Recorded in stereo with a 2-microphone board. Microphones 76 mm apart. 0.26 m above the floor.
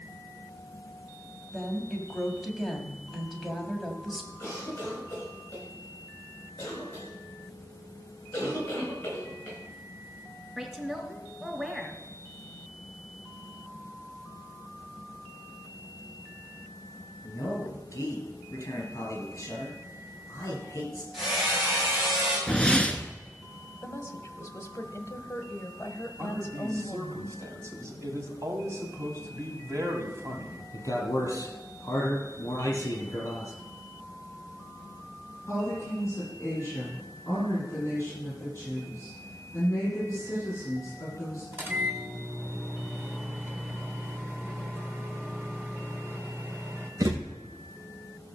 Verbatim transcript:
Then it groped again and gathered up the spoons. Right to Milton, or where? No, indeed, returned Polly with a shudder. I hate... The message was whispered into her ear by her aunt's own words. Under these circumstances, it is always supposed to be very funny. It got worse, harder, more icy and crevassed. All the kings of Asia honored the nation of the Jews and made them citizens of those...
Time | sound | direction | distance
1.5 | a woman speaking | centre (ahead or behind) | 1.9 m
4.4 | a cough | 30° left (ahead or behind) | 4 m
10.6 | a woman speaking | 5° right (ahead or behind) | 1.7 m
17.2 | a man speaking | 35° left (ahead or behind) | 3.5 m
21.1 | hammering | centre (ahead or behind) | 5.5 m
22.5 | a whoosh | 15° left (ahead or behind) | 0.7 m
23.8 | a woman speaking | 35° left (ahead or behind) | 1.3 m
26.2 | a man speaking | 45° right (ahead or behind) | 2.5 m
30.7 | a man speaking | 45° left (ahead or behind) | 3 m
35.5 | a woman speaking | 35° left (ahead or behind) | 7.5 m
41.5 | a microwave | 30° right (ahead or behind) | 1.8 m
47.0 | a thud | 45° right (ahead or behind) | 3 m